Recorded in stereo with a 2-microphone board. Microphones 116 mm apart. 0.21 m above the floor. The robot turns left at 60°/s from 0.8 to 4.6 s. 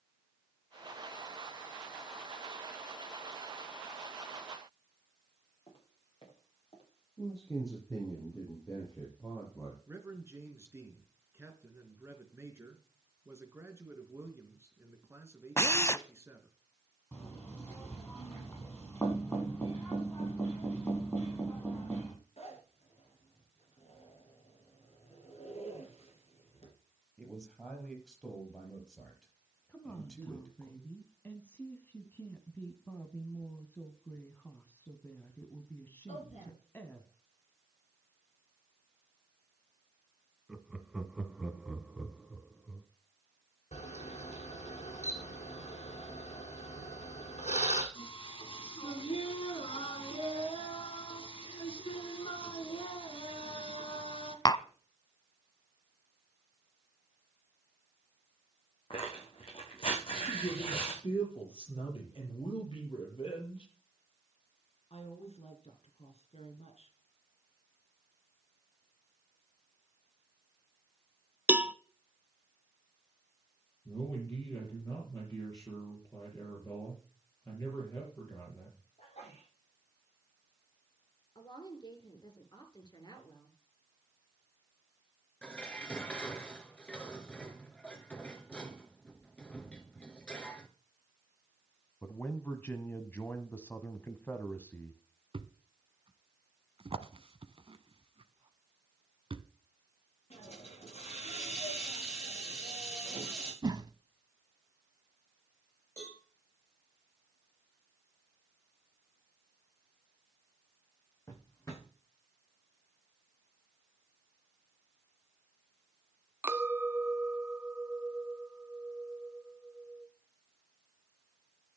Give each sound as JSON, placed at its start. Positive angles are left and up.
{"t": 5.7, "sound": "footsteps", "side_deg": 50, "distance_m": 8.0}
{"t": 7.2, "sound": "a man speaking", "side_deg": 25, "distance_m": 4.0}
{"t": 9.9, "sound": "a man speaking", "side_deg": -20, "distance_m": 3.0}
{"t": 15.6, "sound": "a drill", "side_deg": 25, "distance_m": 0.5}
{"t": 17.1, "sound": "knocking", "side_deg": 15, "distance_m": 5.5}
{"t": 22.4, "sound": "a zipper", "side_deg": 60, "distance_m": 4.5}
{"t": 27.2, "sound": "a man speaking", "side_deg": 5, "distance_m": 5.0}
{"t": 29.7, "sound": "a woman speaking", "side_deg": 15, "distance_m": 1.5}
{"t": 36.1, "sound": "a woman speaking", "side_deg": 70, "distance_m": 9.0}
{"t": 40.5, "sound": "laughter", "side_deg": -5, "distance_m": 1.5}
{"t": 43.7, "sound": "a camera shutter", "side_deg": 80, "distance_m": 3.5}
{"t": 47.9, "sound": "singing", "side_deg": 55, "distance_m": 2.5}
{"t": 54.5, "sound": "tapping", "side_deg": 35, "distance_m": 0.8}
{"t": 58.9, "sound": "tearing paper", "side_deg": 50, "distance_m": 5.5}
{"t": 60.3, "sound": "a man speaking", "side_deg": 50, "distance_m": 6.0}
{"t": 64.9, "sound": "a woman speaking", "side_deg": 60, "distance_m": 3.5}
{"t": 71.5, "sound": "a cowbell", "side_deg": -15, "distance_m": 0.6}
{"t": 73.8, "sound": "a man speaking", "side_deg": 25, "distance_m": 5.5}
{"t": 79.0, "sound": "a sneeze", "side_deg": 70, "distance_m": 7.0}
{"t": 81.3, "sound": "a woman speaking", "side_deg": 35, "distance_m": 3.0}
{"t": 85.4, "sound": "dishes clattering", "side_deg": 10, "distance_m": 2.0}
{"t": 92.0, "sound": "a man speaking", "side_deg": 15, "distance_m": 1.0}
{"t": 95.3, "sound": "a thud", "side_deg": -50, "distance_m": 1.0}
{"t": 100.3, "sound": "a hiss", "side_deg": 60, "distance_m": 8.0}
{"t": 103.6, "sound": "a whoosh", "side_deg": -35, "distance_m": 0.8}
{"t": 106.0, "sound": "a cowbell", "side_deg": 25, "distance_m": 7.0}
{"t": 111.3, "sound": "a drawer", "side_deg": 30, "distance_m": 4.5}
{"t": 116.4, "sound": "a clink", "side_deg": -15, "distance_m": 1.0}